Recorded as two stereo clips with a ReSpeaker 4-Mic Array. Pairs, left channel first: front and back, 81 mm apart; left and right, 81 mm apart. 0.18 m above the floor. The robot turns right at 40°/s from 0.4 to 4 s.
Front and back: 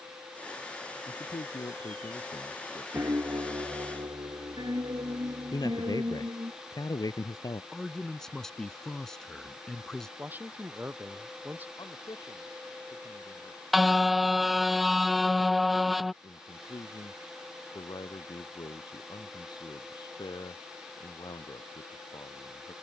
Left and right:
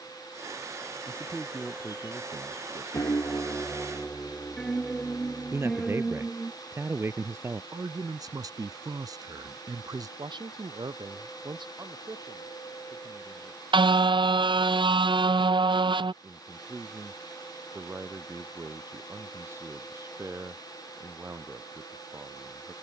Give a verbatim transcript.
You should take your take your request, but soon after daybreak, Tad awakens his fellow. Arguments must be fostered and pre- Washington Irving, once on the fifteenth, the Canadian In conclusion, the writer gave way to unconcealed despair and wound up with the following.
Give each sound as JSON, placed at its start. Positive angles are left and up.
{"t": 1.1, "sound": "a man speaking", "azimuth_deg": -20}
{"t": 2.9, "sound": "a piano", "azimuth_deg": 130}
{"t": 5.5, "sound": "a man speaking", "azimuth_deg": -35}
{"t": 7.7, "sound": "a man speaking", "azimuth_deg": -85}
{"t": 10.2, "sound": "a man speaking", "azimuth_deg": -110}
{"t": 11.8, "sound": "a man speaking", "azimuth_deg": -40}
{"t": 13.7, "sound": "a car horn", "azimuth_deg": -90}
{"t": 16.2, "sound": "a man speaking", "azimuth_deg": -35}